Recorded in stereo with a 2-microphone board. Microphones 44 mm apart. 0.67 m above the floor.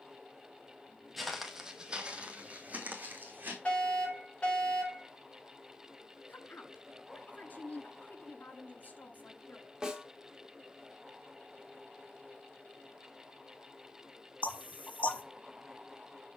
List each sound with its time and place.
1.2 s footsteps: centre (ahead or behind), 0.9 m; by 3.5 s 45° right (ahead or behind), 1.8 m
3.6 s a fire alarm: 35° left (ahead or behind), 4.5 m
6.3 s a woman speaking: 45° left (ahead or behind), 1.1 m
9.8 s a snare drum: 20° right (ahead or behind), 1.2 m
14.4 s knocking: 35° left (ahead or behind), 0.8 m